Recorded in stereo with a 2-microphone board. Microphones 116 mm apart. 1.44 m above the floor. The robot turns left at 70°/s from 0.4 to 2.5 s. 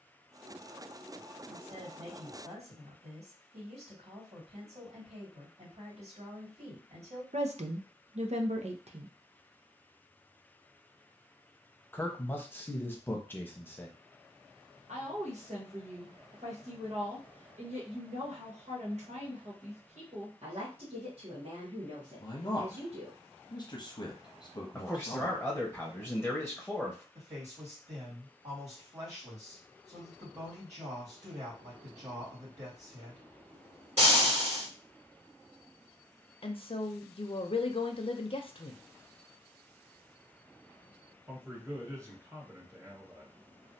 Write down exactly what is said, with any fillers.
Instead of making a fuss about this, he used to call for pencil and paper and practice drawing feet until Dresden, November eighteenth. Kirk must see this book, Jason said. I always send for you, if I see you at all, and yet you know how hard I'm trying to help these people. I like to give it to a man who knows it. Why not? As you do. Mister Swift spoke more. Of course, strongly. There are other powders, and there is chloroform. The face was thin, almost fleshless, so that the bony jaw stood out like the jaw of a death's head. And so you are really going to live in Guestwick? Humphrey Good is incompetent to handle that.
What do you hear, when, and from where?
1.5 s a woman speaking: 35° right, 2 m; by 7.2 s 105° right, 2 m
7.3 s a woman speaking: 75° right (ahead or behind), 0.5 m
11.9 s a man speaking: 15° left (ahead or behind), 0.7 m
14.9 s a woman speaking: 80° right, 1.3 m
20.4 s a woman speaking: 60° right (ahead or behind), 1.2 m
22.2 s a man speaking: 40° left (ahead or behind), 0.7 m
24.8 s a man speaking: 5° left (ahead or behind), 0.8 m
27.1 s a man speaking: 75° right (ahead or behind), 2 m
34.0 s frying: 70° right (ahead or behind), 1.9 m
36.4 s a woman speaking: 50° left (ahead or behind), 0.6 m
41.3 s a man speaking: 25° right (ahead or behind), 1.2 m